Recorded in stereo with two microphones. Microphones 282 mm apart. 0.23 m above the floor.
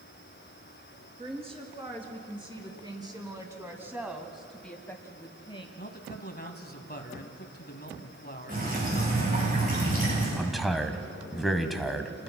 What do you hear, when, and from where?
1.2 s a woman speaking: 20° right (ahead or behind), 3.5 m; by 5.7 s 20° left (ahead or behind), 1.4 m
5.8 s a man speaking: 35° left (ahead or behind), 1.6 m
8.5 s dripping: 30° right (ahead or behind), 8.5 m
10.4 s a man speaking: centre (ahead or behind), 1.4 m